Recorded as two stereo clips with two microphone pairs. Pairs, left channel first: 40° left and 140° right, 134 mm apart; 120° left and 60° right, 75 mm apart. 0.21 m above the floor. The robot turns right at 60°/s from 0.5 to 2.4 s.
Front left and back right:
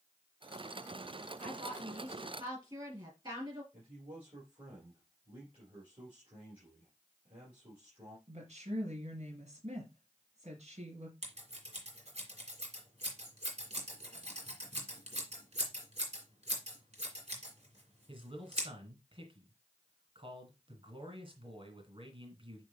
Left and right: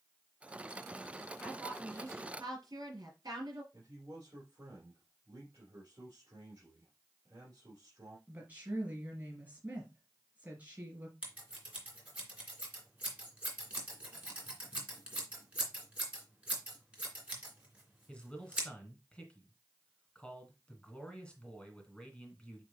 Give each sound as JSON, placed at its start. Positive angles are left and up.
{"t": 1.4, "sound": "a woman speaking", "azimuth_deg": -145, "distance_m": 4.0}
{"t": 3.7, "sound": "a man speaking", "azimuth_deg": -100, "distance_m": 4.0}
{"t": 8.3, "sound": "a woman speaking", "azimuth_deg": -125, "distance_m": 4.0}
{"t": 11.2, "sound": "scissors", "azimuth_deg": -125, "distance_m": 3.0}
{"t": 18.1, "sound": "a man speaking", "azimuth_deg": -165, "distance_m": 2.0}